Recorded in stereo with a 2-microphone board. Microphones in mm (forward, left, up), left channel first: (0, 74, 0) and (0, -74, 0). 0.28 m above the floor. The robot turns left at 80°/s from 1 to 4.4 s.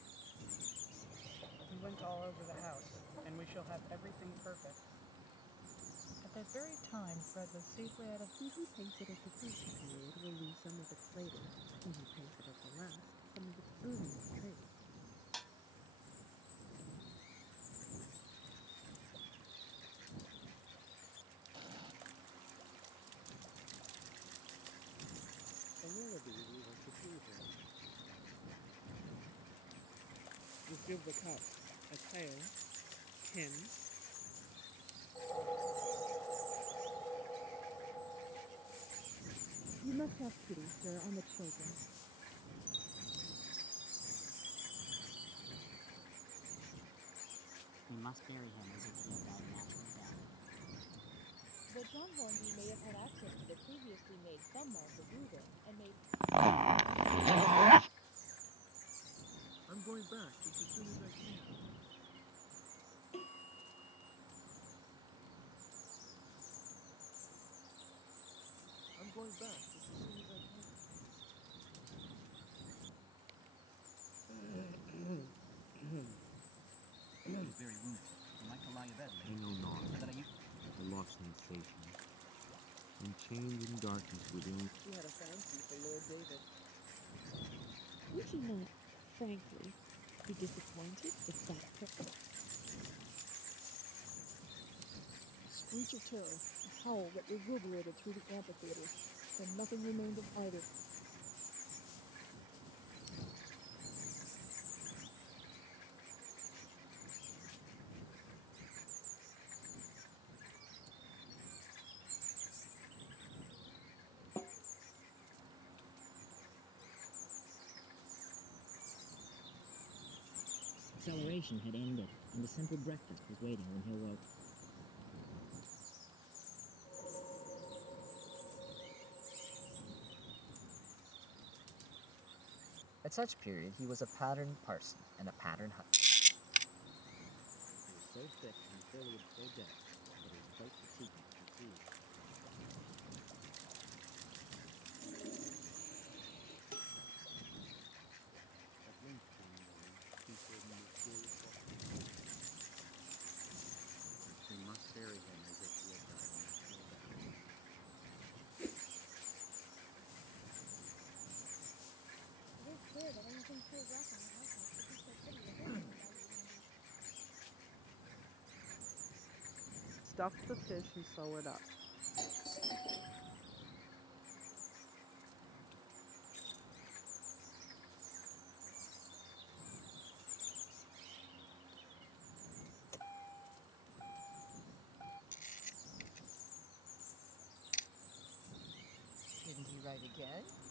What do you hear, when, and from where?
1.7 s a man speaking: 20° left (ahead or behind); by 4.8 s 20° right (ahead or behind)
6.2 s a woman speaking: 15° left (ahead or behind)
8.4 s a woman speaking: 15° left (ahead or behind)
15.3 s a snare drum: centre (ahead or behind)
21.5 s an explosion: 35° right (ahead or behind)
25.8 s a man speaking: 80° left
30.7 s a woman speaking: 65° left (ahead or behind)
35.1 s a whoosh: 15° left (ahead or behind)
39.8 s a woman speaking: 10° right (ahead or behind)
42.7 s a chime: 10° right (ahead or behind)
47.9 s a man speaking: 30° left (ahead or behind)
51.7 s a woman speaking: 55° left (ahead or behind)
56.1 s a zipper: 45° right (ahead or behind)
59.7 s a man speaking: 15° right (ahead or behind)
63.1 s a bell: 45° left (ahead or behind)
69.0 s a man speaking: 20° left (ahead or behind)
74.3 s a cough: 70° left (ahead or behind)
77.4 s a man speaking: centre (ahead or behind)
79.2 s a man speaking: 45° left (ahead or behind)
84.8 s a woman speaking: 30° left (ahead or behind)
88.1 s a woman speaking: 50° left (ahead or behind)
92.0 s a thud: 35° left (ahead or behind)
95.5 s a woman speaking: 70° left (ahead or behind)
114.4 s a snare drum: 15° left (ahead or behind)
121.0 s a man speaking: 65° left (ahead or behind)
126.8 s a whoosh: 50° left (ahead or behind)
133.0 s a man speaking: 20° right (ahead or behind)
135.9 s a camera shutter: 55° right (ahead or behind)
137.9 s a man speaking: 60° left (ahead or behind)
144.8 s a toilet flushing: 80° left
146.7 s a bell: 70° right (ahead or behind)
148.9 s a man speaking: 85° left
154.5 s a man speaking: 15° left (ahead or behind)
158.6 s a whoosh: 10° left (ahead or behind)
162.6 s a woman speaking: 75° left (ahead or behind)
165.6 s throat clearing: 30° left (ahead or behind)
170.1 s a woman speaking: 5° right (ahead or behind)
172.2 s a doorbell: 30° left (ahead or behind)
176.3 s keys jangling: 55° left (ahead or behind)
182.9 s a chime: 20° left (ahead or behind)
185.3 s a camera shutter: 60° left (ahead or behind)
189.4 s a woman speaking: 25° right (ahead or behind)